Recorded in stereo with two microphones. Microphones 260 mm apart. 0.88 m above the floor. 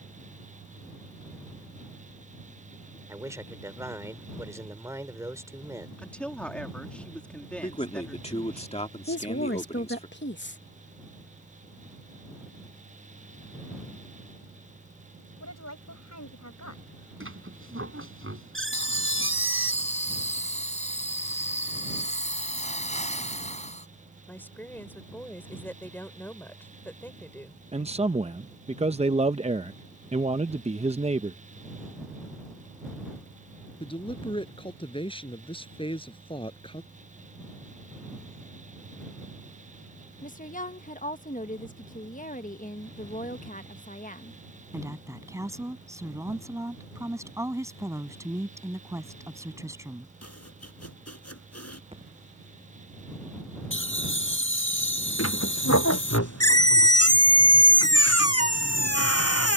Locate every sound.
3.1 s a man speaking: 10° right (ahead or behind)
6.0 s a woman speaking: 5° left (ahead or behind)
7.6 s a man speaking: 25° left (ahead or behind)
9.1 s a woman speaking: 45° left (ahead or behind)
15.4 s a woman speaking: 85° left
17.2 s a squeak: 55° right (ahead or behind)
18.7 s laughter: 25° left (ahead or behind)
24.3 s a woman speaking: 5° left (ahead or behind)
27.7 s a man speaking: 25° right (ahead or behind)
33.8 s a man speaking: 20° left (ahead or behind)
40.2 s a woman speaking: 30° left (ahead or behind)
44.7 s a woman speaking: 10° right (ahead or behind)
50.2 s chopping: 75° left (ahead or behind)
51.9 s a thud: 20° right (ahead or behind)
53.7 s laughter: 50° left (ahead or behind)
55.2 s a squeak: 70° left (ahead or behind)